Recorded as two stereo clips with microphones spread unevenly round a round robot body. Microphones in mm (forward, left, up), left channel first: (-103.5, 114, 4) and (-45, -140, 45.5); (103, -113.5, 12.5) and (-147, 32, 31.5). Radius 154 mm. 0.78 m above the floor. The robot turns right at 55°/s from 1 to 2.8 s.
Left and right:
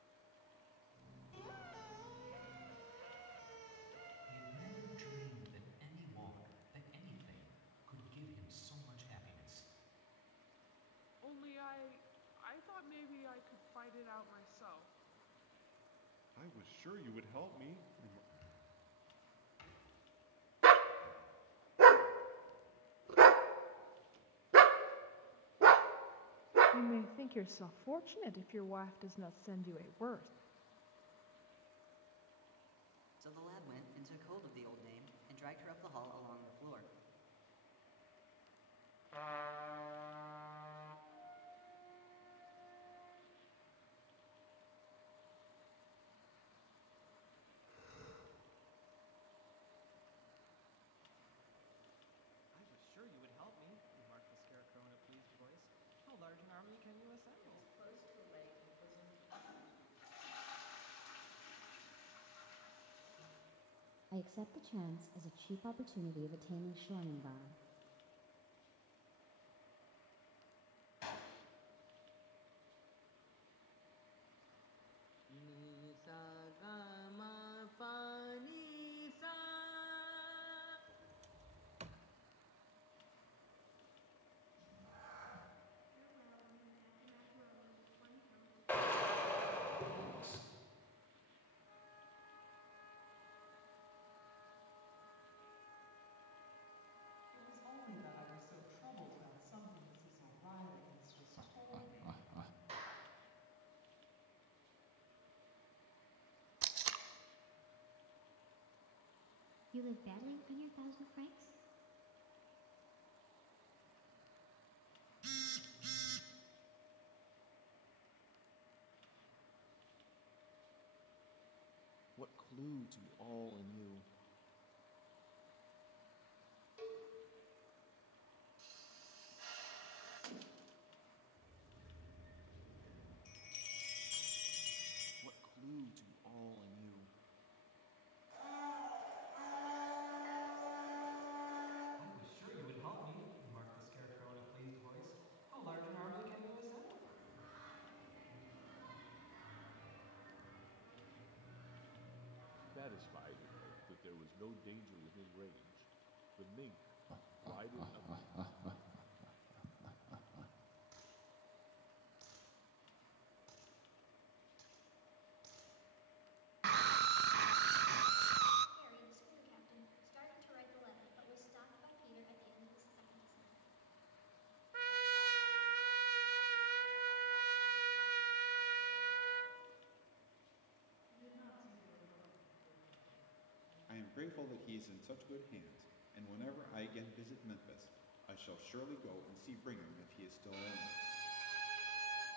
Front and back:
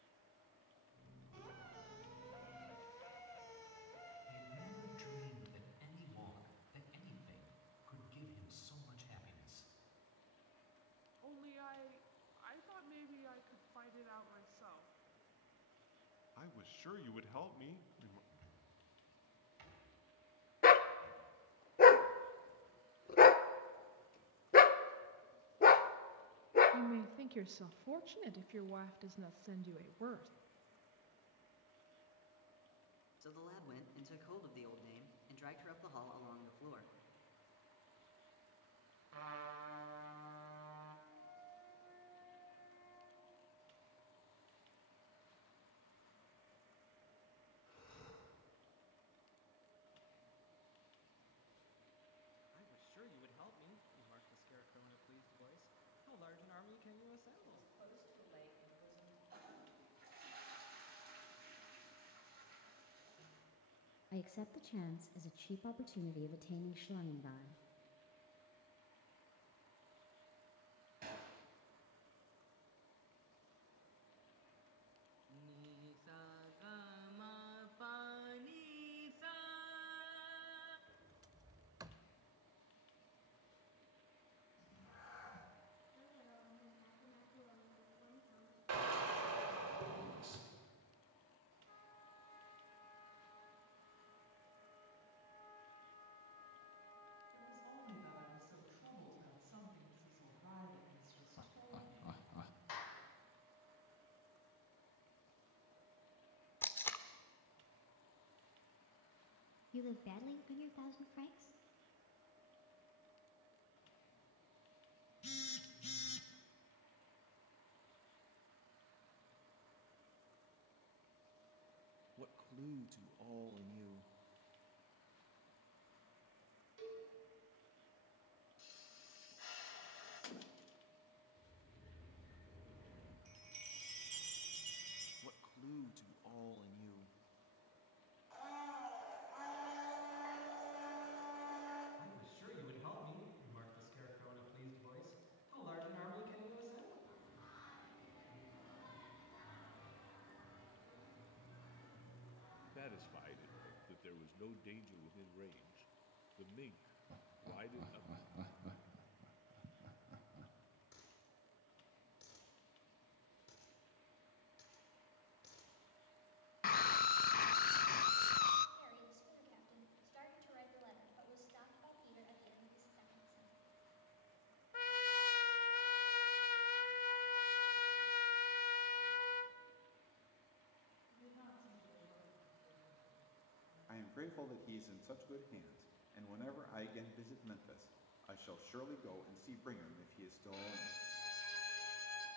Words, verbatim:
He never dreamed that anyone, that anything, could give him so much happiness. Only I... I thought maybe I could fight it out myself. I was sure you would help me. You may think yourself fortunate if your wife does not send you a worth. So the lad went and took hold of the old dame and dragged her up the hall along the floor. I was sure you would help me, remarked the Scarecrow in a pleased voice. How large an army can you assemble? It is close to a lake bosomed upward. I accept the chance as a cheap opportunity of attaining Schlangenbad. Ni sa ga ma pa ni sa. It was only that I was so troubled about something Cecil Riley has just told me. You live badly on your thousand francs? What clue to all in you? What clue to all in you? I was sure you would help me, remarked the Scarecrow in a pleased voice. How large an army can you assemble? Satisfied that there was no danger within range, the mink glided up. Harry, this is the captain, started to write the letter, but was stopped by Peter at the end of the second sentence. He did not seem very welcome, Mister Captain. I am grateful that he is in such good hands, and whenever I again visit Memphis, I shall surely go and see Brigham if he is still alive.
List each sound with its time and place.
1.3 s a squeak: 170° left, 3 m; by 5.3 s 110° right, 3 m
4.3 s a man speaking: 55° right, 3.5 m
11.2 s a woman speaking: 105° left, 0.9 m
16.4 s a man speaking: 20° right, 0.9 m
18.3 s a cupboard door: 125° left, 4 m
20.6 s a dog barking: 90° right, 0.5 m
26.7 s a woman speaking: 160° left, 0.6 m
33.2 s a man speaking: 65° right, 1.7 m
39.1 s a trumpet: 175° right, 2.5 m
41.0 s a flute: 30° left, 6 m
47.7 s breathing: 45° left, 5 m
52.5 s a man speaking: 55° right, 1.2 m
57.4 s a woman speaking: 145° left, 4.5 m
59.3 s a toilet flushing: 90° left, 2 m
64.1 s a woman speaking: straight ahead, 0.6 m
71.0 s a gunshot: 85° left, 1.8 m
75.3 s singing: 170° left, 1.2 m
80.9 s a sliding door: 135° right, 0.8 m
84.6 s a cat meowing: 70° right, 4 m
86.0 s a woman speaking: 105° right, 8.5 m
88.7 s a drill: 175° right, 3.5 m
91.7 s a trumpet: 45° left, 7 m
97.3 s a woman speaking: 100° left, 5.5 m
101.4 s laughter: 50° right, 1.0 m
102.7 s a clap: 5° right, 2.5 m
106.6 s tape being pulled: 115° right, 1.1 m
109.7 s a woman speaking: 40° right, 0.9 m
115.2 s a phone buzzing: 100° right, 1.2 m
122.2 s a man speaking: 125° left, 0.7 m
126.8 s a cowbell: 160° right, 4.5 m
128.6 s a pop: 45° right, 1.4 m
131.4 s a sliding door: 115° right, 5.5 m
133.2 s a chime: 80° left, 2.5 m
135.2 s a man speaking: 45° right, 0.8 m
138.3 s a blender: 120° right, 7.5 m
142.0 s a man speaking: 80° right, 5 m
147.1 s singing: 105° right, 5 m
152.8 s a man speaking: straight ahead, 0.7 m
157.1 s laughter: 155° right, 1.2 m
160.9 s a dropped coin: 85° right, 5.5 m
166.6 s a scream: 45° right, 0.5 m
168.8 s a woman speaking: 130° left, 3.5 m
174.7 s a trumpet: 80° right, 0.7 m
181.1 s a woman speaking: 45° left, 8.5 m
183.9 s a man speaking: 50° left, 1.5 m
190.5 s a violin: 90° right, 5.5 m